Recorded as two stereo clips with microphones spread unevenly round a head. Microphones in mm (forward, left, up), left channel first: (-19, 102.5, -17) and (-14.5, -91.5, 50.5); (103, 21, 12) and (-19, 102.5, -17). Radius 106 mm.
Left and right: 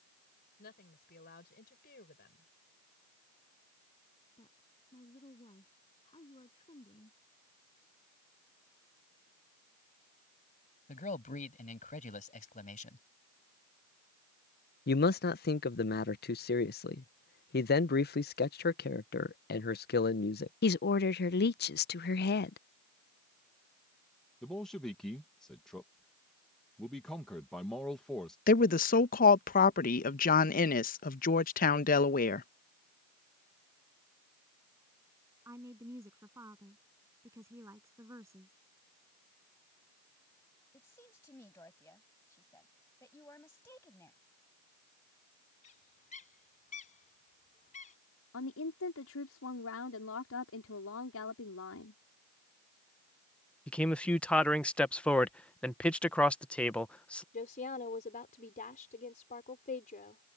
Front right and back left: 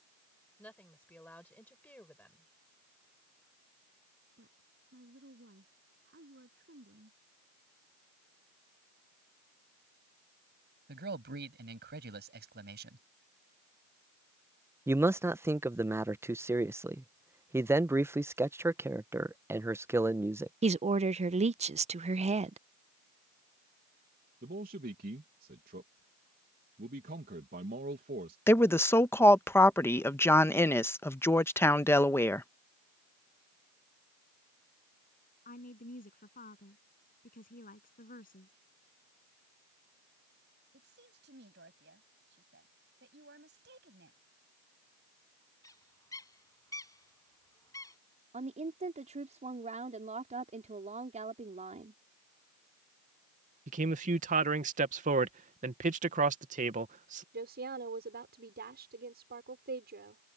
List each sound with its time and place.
0.6 s a woman speaking: 45° left
4.4 s a woman speaking: 155° left
10.9 s a man speaking: 145° left
14.9 s a man speaking: 80° left
20.6 s a woman speaking: 110° left
24.4 s a man speaking: 170° left
28.5 s a woman speaking: 40° left
35.5 s a woman speaking: 15° right
40.7 s a woman speaking: 170° left
45.6 s a bird: 30° left
48.3 s a woman speaking: 105° left
53.7 s a man speaking: 165° left
57.3 s a woman speaking: 145° left